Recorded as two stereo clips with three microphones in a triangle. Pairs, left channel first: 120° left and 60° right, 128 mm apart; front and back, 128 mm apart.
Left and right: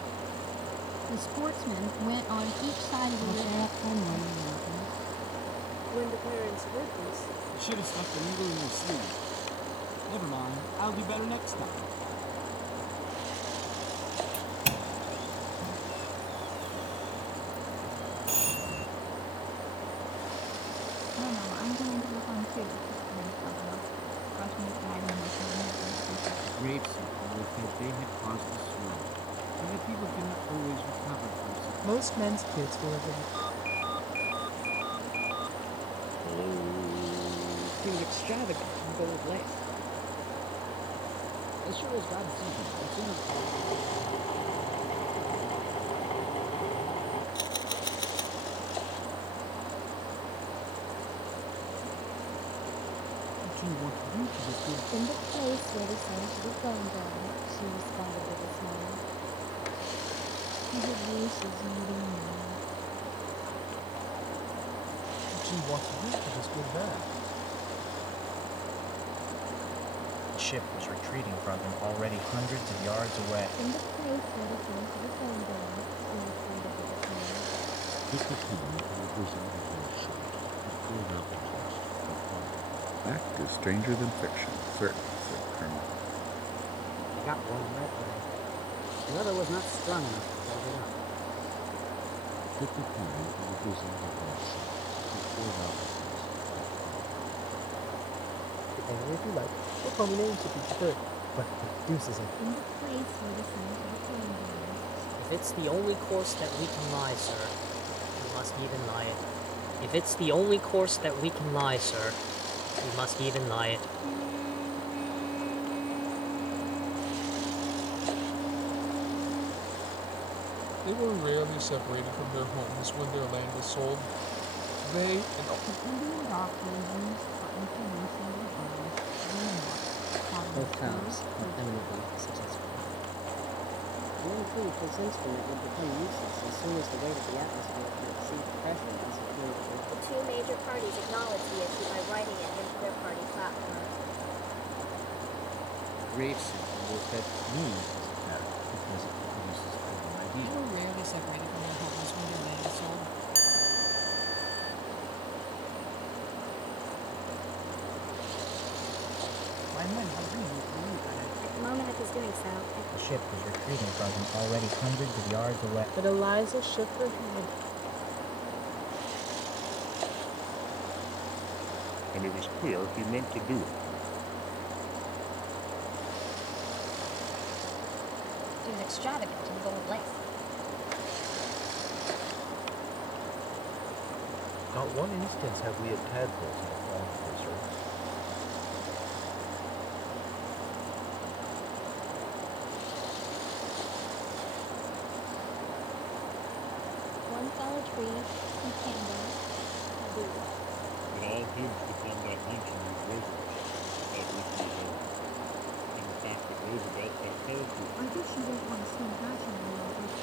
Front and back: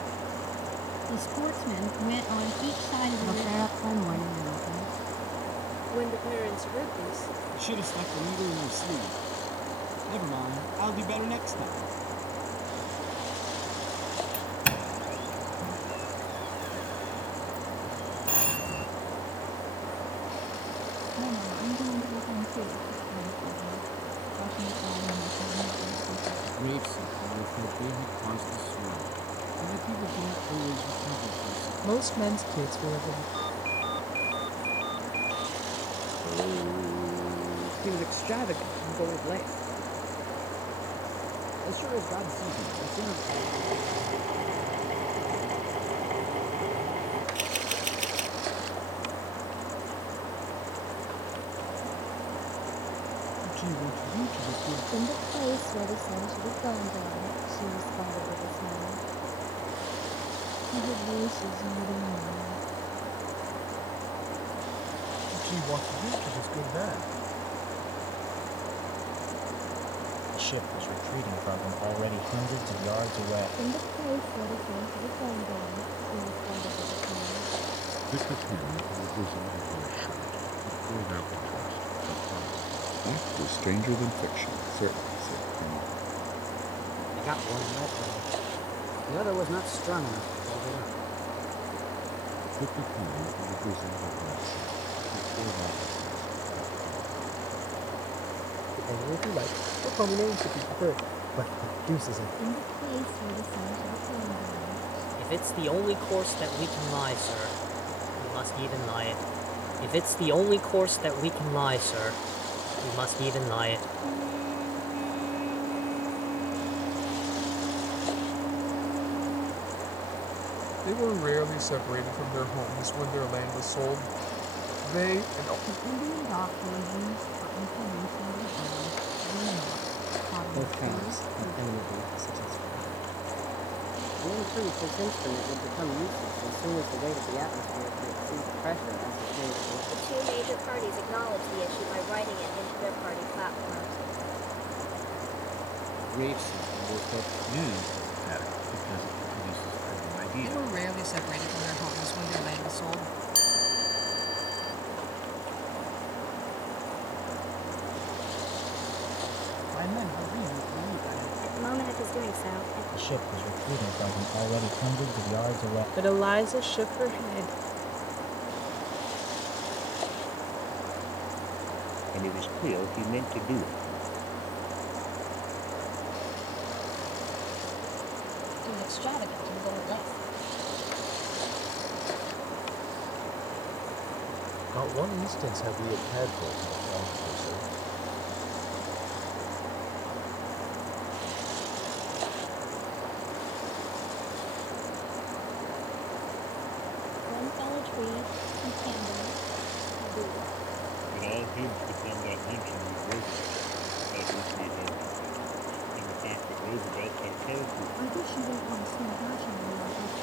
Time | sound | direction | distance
1.1 | a woman speaking | 10° right | ?
3.2 | a woman speaking | 100° left | ?
5.9 | a woman speaking | 85° right | ?
7.5 | a man speaking | 160° left | ?
14.3 | a doorbell | 80° right | ?
21.2 | a woman speaking | 145° right | ?
26.4 | a man speaking | 140° right | ?
31.8 | a woman speaking | 15° right | ?
33.3 | a ringtone | 135° right | ?
36.1 | singing | 125° left | ?
37.8 | a woman speaking | 70° right | ?
41.6 | a man speaking | 115° right | ?
43.3 | a drill | 160° left | ?
47.4 | a camera shutter | 175° left | ?
53.4 | a man speaking | 10° left | ?
54.9 | a woman speaking | 60° left | ?
60.7 | a woman speaking | 65° right | ?
65.3 | a man speaking | 115° left | ?
70.3 | a man speaking | 155° right | ?
73.6 | a woman speaking | 110° left | ?
78.1 | a man speaking | 100° right | ?
83.0 | a man speaking | 15° left | ?
87.2 | a man speaking | 95° left | ?
92.6 | a man speaking | 170° left | ?
98.8 | a man speaking | 155° left | ?
102.4 | a woman speaking | 50° right | ?
105.2 | a man speaking | 60° right | ?
109.8 | a man speaking | 50° left | ?
114.0 | a trumpet | 160° right | ?
120.8 | a man speaking | 55° right | ?
125.7 | a woman speaking | 60° left | ?
130.6 | a man speaking | 175° left | ?
134.2 | a man speaking | 75° right | ?
139.9 | a woman speaking | 65° left | ?
146.0 | a man speaking | 150° right | ?
147.5 | a man speaking | 75° left | ?
150.4 | a man speaking | 85° right | ?
153.3 | a chime | 50° left | ?
159.7 | a man speaking | 120° right | ?
161.4 | a woman speaking | 45° right | ?
162.9 | a man speaking | 5° left | ?
166.0 | a woman speaking | 90° right | ?
172.1 | a man speaking | 25° left | ?
178.6 | a woman speaking | 25° left | ?
184.7 | a man speaking | 175° right | ?
197.3 | a woman speaking | 35° left | ?
201.1 | a man speaking | 25° right | ?
208.0 | a woman speaking | 55° left | ?